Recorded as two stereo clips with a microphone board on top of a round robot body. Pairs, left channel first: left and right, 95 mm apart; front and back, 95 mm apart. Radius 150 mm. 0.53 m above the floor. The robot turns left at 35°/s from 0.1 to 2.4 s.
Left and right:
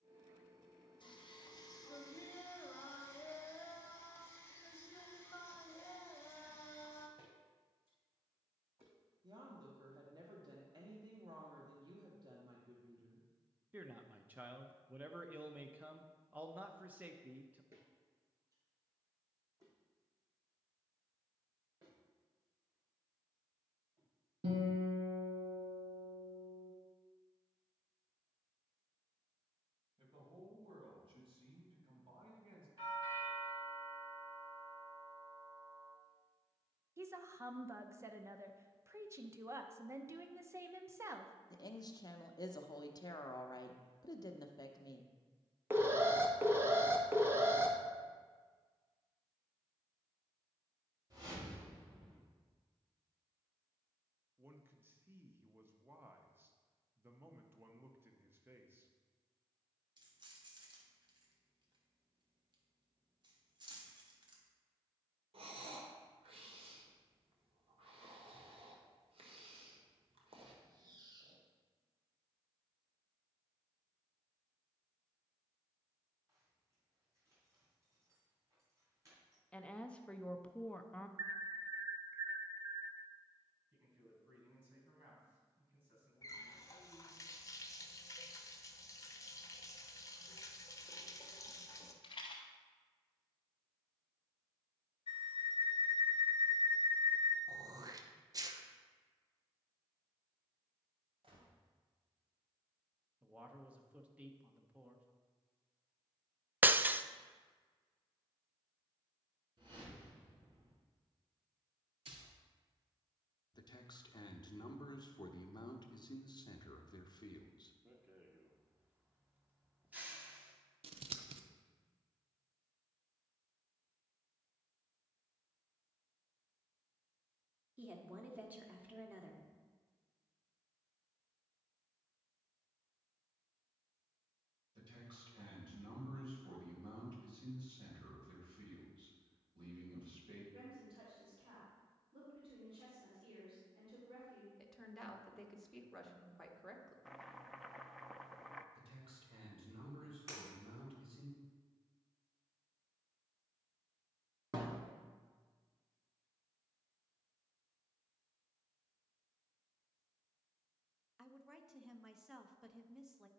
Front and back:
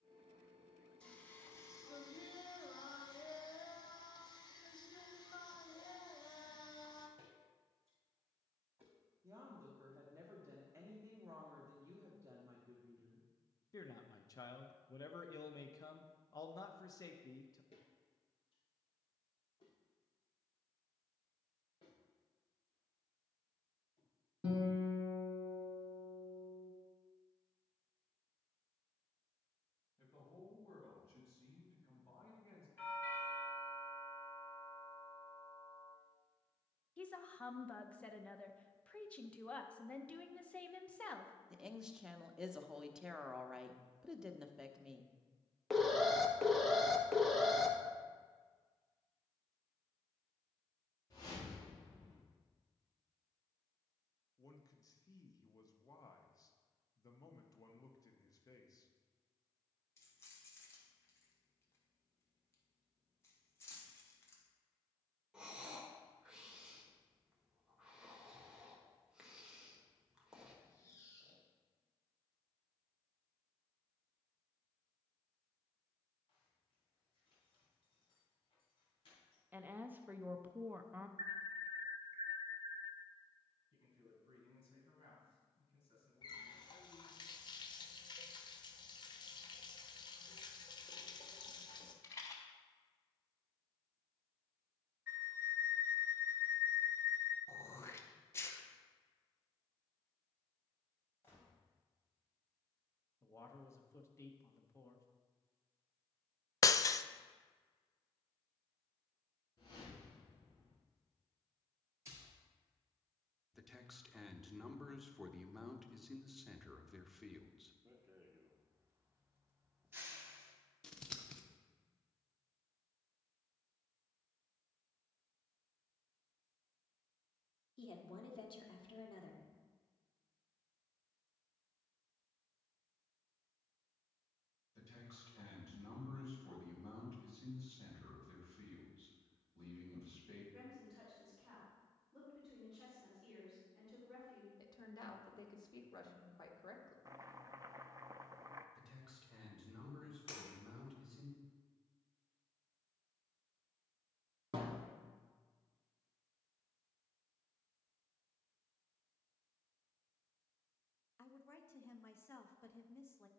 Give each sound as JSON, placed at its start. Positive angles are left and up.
{"t": 1.0, "sound": "singing", "azimuth_deg": 75, "distance_m": 1.2}
{"t": 7.2, "sound": "footsteps", "azimuth_deg": -135, "distance_m": 2.5}
{"t": 9.2, "sound": "a woman speaking", "azimuth_deg": -125, "distance_m": 1.2}
{"t": 13.7, "sound": "a man speaking", "azimuth_deg": -25, "distance_m": 0.7}
{"t": 17.7, "sound": "footsteps", "azimuth_deg": -30, "distance_m": 0.6}
{"t": 24.4, "sound": "a guitar", "azimuth_deg": -100, "distance_m": 2.0}
{"t": 30.0, "sound": "a man speaking", "azimuth_deg": -60, "distance_m": 3.5}
{"t": 32.8, "sound": "a doorbell", "azimuth_deg": -65, "distance_m": 2.5}
{"t": 37.0, "sound": "a woman speaking", "azimuth_deg": -65, "distance_m": 0.8}
{"t": 41.5, "sound": "a woman speaking", "azimuth_deg": 100, "distance_m": 0.9}
{"t": 45.7, "sound": "an alarm", "azimuth_deg": -90, "distance_m": 1.2}
{"t": 51.1, "sound": "a whoosh", "azimuth_deg": -50, "distance_m": 3.0}
{"t": 54.4, "sound": "a man speaking", "azimuth_deg": -30, "distance_m": 1.0}
{"t": 60.0, "sound": "keys jangling", "azimuth_deg": -60, "distance_m": 1.5}
{"t": 65.3, "sound": "breathing", "azimuth_deg": -100, "distance_m": 1.3}
{"t": 70.6, "sound": "a squeak", "azimuth_deg": -55, "distance_m": 1.4}
{"t": 76.3, "sound": "a zipper", "azimuth_deg": -35, "distance_m": 3.0}
{"t": 79.5, "sound": "a woman speaking", "azimuth_deg": 145, "distance_m": 0.7}
{"t": 81.2, "sound": "an alarm", "azimuth_deg": -140, "distance_m": 3.0}
{"t": 83.7, "sound": "a man speaking", "azimuth_deg": -25, "distance_m": 3.5}
{"t": 86.2, "sound": "a running tap", "azimuth_deg": 35, "distance_m": 0.9}
{"t": 92.0, "sound": "a rattle", "azimuth_deg": 60, "distance_m": 0.7}
{"t": 95.1, "sound": "a flute", "azimuth_deg": 105, "distance_m": 0.6}
{"t": 97.5, "sound": "throat clearing", "azimuth_deg": -55, "distance_m": 0.9}
{"t": 101.2, "sound": "a gunshot", "azimuth_deg": -65, "distance_m": 1.9}
{"t": 103.2, "sound": "a man speaking", "azimuth_deg": -25, "distance_m": 1.2}
{"t": 106.6, "sound": "breaking glass", "azimuth_deg": -30, "distance_m": 0.5}
{"t": 109.6, "sound": "a whoosh", "azimuth_deg": -50, "distance_m": 2.5}
{"t": 112.0, "sound": "a splash", "azimuth_deg": -120, "distance_m": 1.7}
{"t": 113.5, "sound": "a man speaking", "azimuth_deg": 90, "distance_m": 1.0}
{"t": 117.8, "sound": "a rattle", "azimuth_deg": -145, "distance_m": 1.3}
{"t": 120.8, "sound": "scissors", "azimuth_deg": -80, "distance_m": 0.5}
{"t": 127.8, "sound": "a woman speaking", "azimuth_deg": -20, "distance_m": 1.4}
{"t": 134.8, "sound": "a man speaking", "azimuth_deg": -60, "distance_m": 3.5}
{"t": 140.5, "sound": "a woman speaking", "azimuth_deg": -90, "distance_m": 2.5}
{"t": 144.6, "sound": "a woman speaking", "azimuth_deg": 5, "distance_m": 1.4}
{"t": 147.1, "sound": "chopping", "azimuth_deg": 180, "distance_m": 0.7}
{"t": 148.8, "sound": "a man speaking", "azimuth_deg": -95, "distance_m": 2.5}
{"t": 150.3, "sound": "breaking glass", "azimuth_deg": -35, "distance_m": 2.5}
{"t": 154.5, "sound": "a thud", "azimuth_deg": -140, "distance_m": 1.1}
{"t": 161.2, "sound": "a woman speaking", "azimuth_deg": -15, "distance_m": 1.0}